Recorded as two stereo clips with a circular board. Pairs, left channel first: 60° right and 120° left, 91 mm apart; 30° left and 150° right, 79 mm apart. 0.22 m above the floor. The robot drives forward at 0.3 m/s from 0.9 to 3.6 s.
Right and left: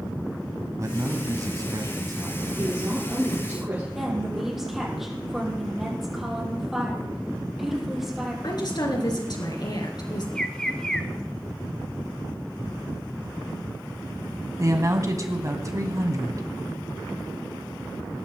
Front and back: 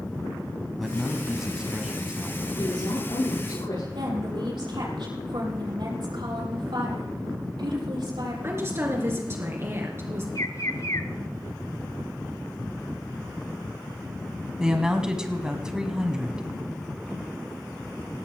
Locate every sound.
0.8 s a man speaking: 120° left, 1.4 m; by 2.5 s 140° left, 1.6 m
2.6 s a woman speaking: 50° left, 9.5 m
4.0 s a woman speaking: 155° right, 6.5 m
8.4 s a woman speaking: 95° right, 3 m
10.3 s a bird: 20° left, 0.9 m
14.6 s a woman speaking: 135° left, 1.8 m